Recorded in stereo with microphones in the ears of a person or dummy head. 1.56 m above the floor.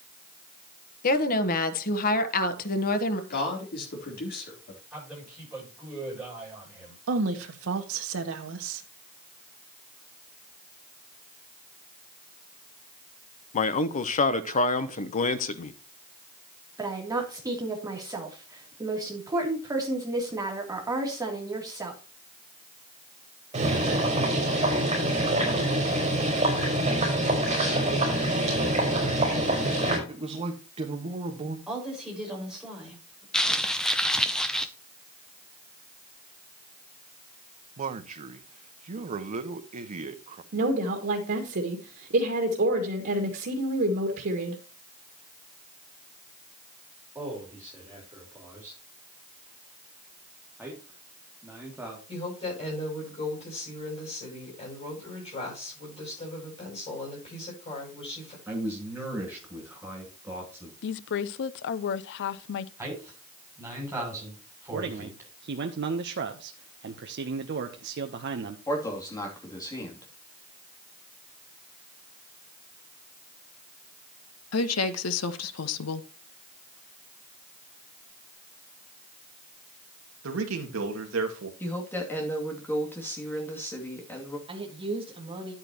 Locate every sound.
1.0 s a woman speaking: 50° left (ahead or behind), 1.3 m
3.3 s a man speaking: 50° left (ahead or behind), 3.5 m
4.9 s a man speaking: 5° right (ahead or behind), 8.5 m
7.1 s a woman speaking: 75° right (ahead or behind), 1.8 m
13.5 s a man speaking: 40° left (ahead or behind), 0.7 m
16.8 s a woman speaking: 20° right (ahead or behind), 3 m
23.5 s boiling: 35° right (ahead or behind), 4.5 m
30.1 s a man speaking: 35° right (ahead or behind), 1.3 m
31.7 s a woman speaking: centre (ahead or behind), 5.5 m
33.3 s crumpling: 5° left (ahead or behind), 0.7 m
37.8 s a man speaking: 40° right (ahead or behind), 1.2 m
40.5 s a woman speaking: 55° right (ahead or behind), 1.8 m
47.1 s a man speaking: 15° right (ahead or behind), 4.5 m
50.6 s a man speaking: 10° right (ahead or behind), 2.5 m
52.1 s a woman speaking: 35° left (ahead or behind), 8.5 m
58.5 s a man speaking: 10° right (ahead or behind), 8.5 m
60.8 s a woman speaking: 65° left (ahead or behind), 0.7 m
62.8 s a man speaking: 15° right (ahead or behind), 7 m
64.7 s a man speaking: 60° right (ahead or behind), 0.9 m
68.7 s a man speaking: 20° left (ahead or behind), 3 m
74.5 s a woman speaking: 80° left, 1.2 m
80.2 s a man speaking: 75° right (ahead or behind), 2 m
81.6 s a woman speaking: 10° left (ahead or behind), 2.5 m
84.5 s a woman speaking: 25° right (ahead or behind), 2 m